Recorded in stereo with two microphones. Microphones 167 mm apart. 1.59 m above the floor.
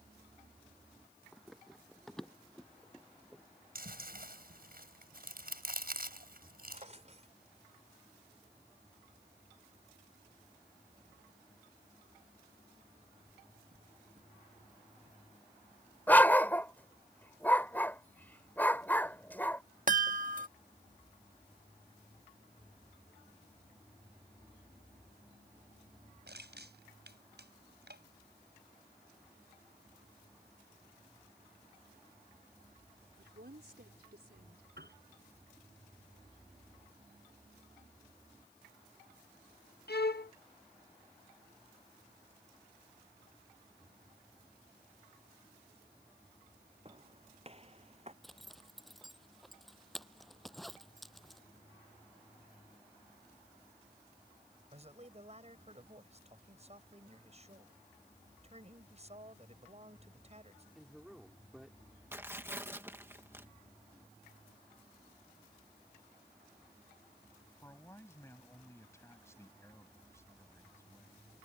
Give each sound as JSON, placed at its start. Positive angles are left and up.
{"t": 1.3, "sound": "running footsteps", "side_deg": 0}
{"t": 3.8, "sound": "chewing", "side_deg": -65}
{"t": 6.7, "sound": "a drawer", "side_deg": -40}
{"t": 13.3, "sound": "footsteps", "side_deg": -30}
{"t": 16.1, "sound": "a dog barking", "side_deg": 10}
{"t": 19.9, "sound": "a chime", "side_deg": -55}
{"t": 26.3, "sound": "crushing", "side_deg": -80}
{"t": 33.2, "sound": "a woman speaking", "side_deg": -80}
{"t": 34.8, "sound": "a piano", "side_deg": -75}
{"t": 39.9, "sound": "a violin", "side_deg": 70}
{"t": 46.9, "sound": "footsteps", "side_deg": -35}
{"t": 48.2, "sound": "a zipper", "side_deg": 0}
{"t": 54.7, "sound": "a man speaking", "side_deg": -40}
{"t": 60.8, "sound": "a man speaking", "side_deg": -5}
{"t": 62.1, "sound": "tearing paper", "side_deg": -15}
{"t": 67.6, "sound": "a man speaking", "side_deg": 15}